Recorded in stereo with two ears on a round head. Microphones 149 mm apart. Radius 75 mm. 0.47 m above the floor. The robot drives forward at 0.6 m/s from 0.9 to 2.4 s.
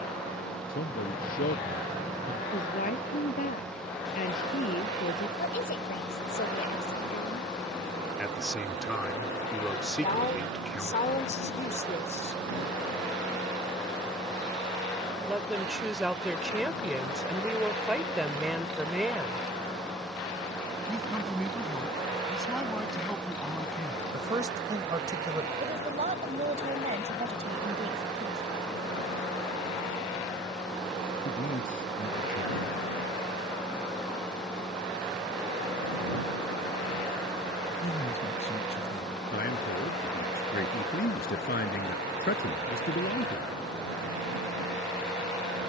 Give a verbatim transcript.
Timber shook. His wife came back, and he was a... What is it, Grace? So we asked him. At the same time, he wrote secretly to Count... Silence is useless. Let them choose out their champions, and we will fight them man for man. You've come for me to help. It's my right to help you all I can. The first inarticulate... It is the lot of military men to vegetate in gates of peace. I am told greatly pleased at finding that treachery is to be wanted.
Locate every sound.
0.7 s a man speaking: 65° left (ahead or behind); by 2.4 s 60° left (ahead or behind)
2.5 s a woman speaking: 55° left (ahead or behind)
5.4 s a woman speaking: 60° left (ahead or behind)
8.2 s a man speaking: centre (ahead or behind)
10.0 s a woman speaking: 40° left (ahead or behind)
15.2 s a woman speaking: 5° right (ahead or behind)
20.9 s a man speaking: 5° left (ahead or behind)
24.1 s a man speaking: 25° right (ahead or behind)
25.6 s a woman speaking: 40° right (ahead or behind)
31.2 s a man speaking: 55° left (ahead or behind)
37.8 s a man speaking: 45° left (ahead or behind)
39.3 s a man speaking: 60° left (ahead or behind)